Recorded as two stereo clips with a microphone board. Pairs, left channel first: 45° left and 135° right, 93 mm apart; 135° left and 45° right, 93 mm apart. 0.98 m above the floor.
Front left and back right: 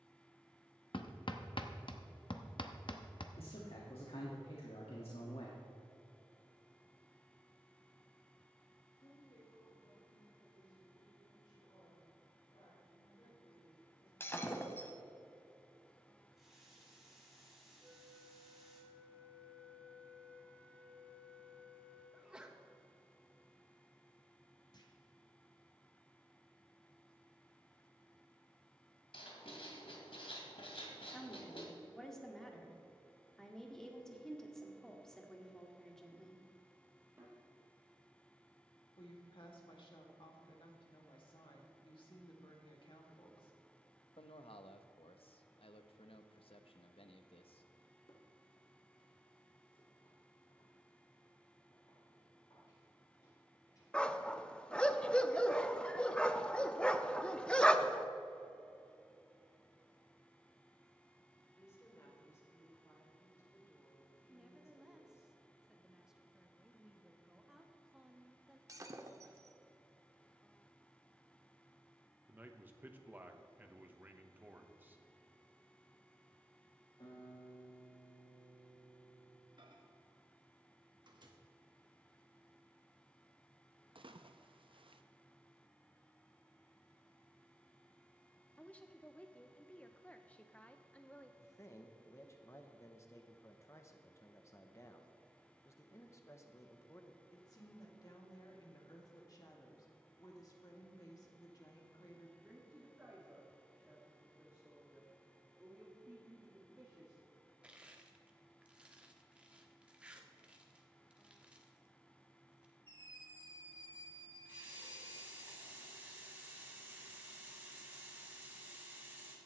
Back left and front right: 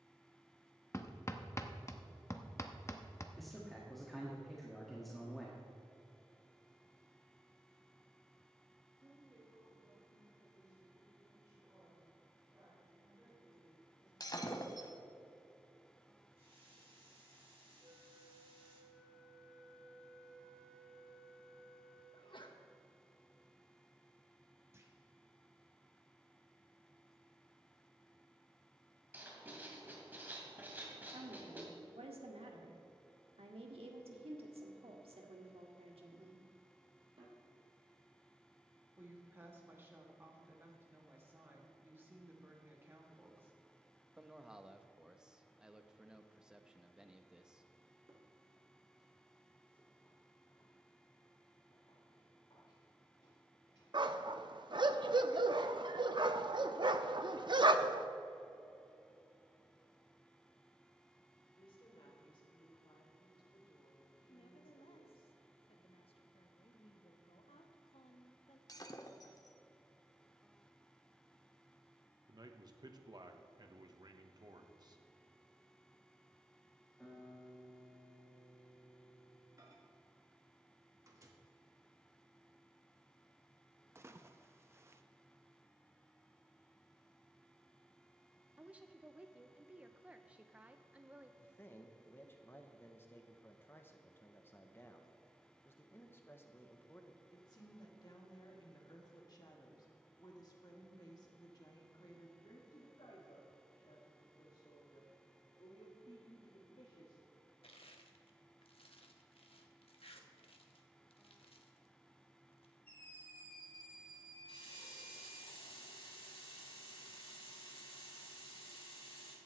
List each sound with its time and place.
0.9 s hammering: 75° left, 0.8 m
3.4 s a man speaking: 45° left, 1.7 m
9.0 s a woman speaking: 20° left, 4.5 m
14.2 s breaking glass: 105° left, 1.2 m
16.3 s a running tap: 50° right, 4.5 m
17.8 s a flute: 75° right, 4.5 m
22.1 s a sneeze: 145° left, 1.3 m
24.7 s a clunk: 15° left, 1.5 m
29.1 s writing: 25° left, 2.5 m
31.1 s a woman speaking: 40° right, 1.9 m
37.2 s a thud: 65° right, 4.5 m
39.0 s a woman speaking: 20° left, 2 m
44.2 s a man speaking: 35° left, 0.8 m
48.1 s footsteps: 5° left, 2.0 m; by 54.9 s 100° left, 7 m
53.9 s a dog barking: 30° right, 0.6 m
61.6 s a woman speaking: 105° left, 3 m
64.3 s a woman speaking: 140° left, 1.2 m
68.7 s breaking glass: 175° left, 0.8 m
72.3 s a man speaking: 70° right, 1.0 m
77.0 s a guitar: 55° left, 4.5 m
79.6 s a microwave: 100° right, 1.4 m
84.0 s a splash: 105° right, 0.6 m
88.6 s a woman speaking: straight ahead, 0.5 m
91.4 s a man speaking: 85° left, 0.8 m
97.3 s a woman speaking: 95° left, 2.0 m
102.4 s a woman speaking: 155° left, 1.8 m
107.6 s crushing: 150° left, 1.1 m
112.9 s a scream: 145° right, 2.5 m
114.5 s a running tap: 155° left, 3 m